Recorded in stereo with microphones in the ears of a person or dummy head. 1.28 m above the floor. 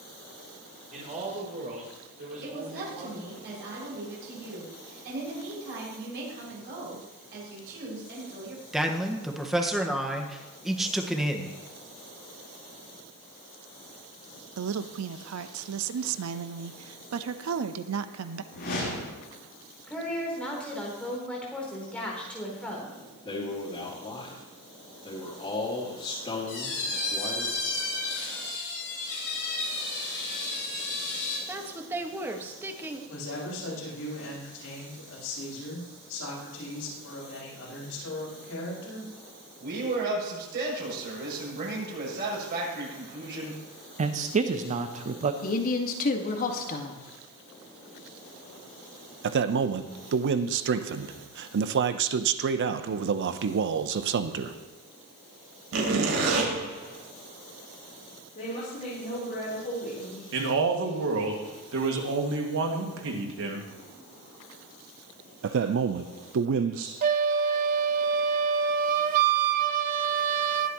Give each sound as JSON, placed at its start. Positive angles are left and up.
{"t": 0.9, "sound": "a man speaking", "side_deg": -40, "distance_m": 3.5}
{"t": 2.4, "sound": "a woman speaking", "side_deg": -70, "distance_m": 6.5}
{"t": 8.7, "sound": "a man speaking", "side_deg": -5, "distance_m": 1.5}
{"t": 14.6, "sound": "a woman speaking", "side_deg": -80, "distance_m": 0.8}
{"t": 18.5, "sound": "a whoosh", "side_deg": 55, "distance_m": 6.0}
{"t": 19.9, "sound": "a woman speaking", "side_deg": 10, "distance_m": 3.5}
{"t": 23.2, "sound": "a man speaking", "side_deg": 25, "distance_m": 3.0}
{"t": 26.5, "sound": "a squeak", "side_deg": 75, "distance_m": 7.5}
{"t": 31.5, "sound": "a woman speaking", "side_deg": -15, "distance_m": 1.5}
{"t": 33.1, "sound": "a woman speaking", "side_deg": 90, "distance_m": 5.5}
{"t": 39.6, "sound": "a man speaking", "side_deg": -60, "distance_m": 7.0}
{"t": 44.0, "sound": "a man speaking", "side_deg": -30, "distance_m": 0.7}
{"t": 45.4, "sound": "a woman speaking", "side_deg": 40, "distance_m": 1.7}
{"t": 49.2, "sound": "a man speaking", "side_deg": -55, "distance_m": 0.8}
{"t": 55.7, "sound": "a zipper", "side_deg": -80, "distance_m": 4.5}
{"t": 58.4, "sound": "a woman speaking", "side_deg": 40, "distance_m": 4.0}
{"t": 60.3, "sound": "a man speaking", "side_deg": -60, "distance_m": 2.0}
{"t": 65.4, "sound": "a man speaking", "side_deg": -60, "distance_m": 0.6}
{"t": 67.0, "sound": "a flute", "side_deg": -50, "distance_m": 0.8}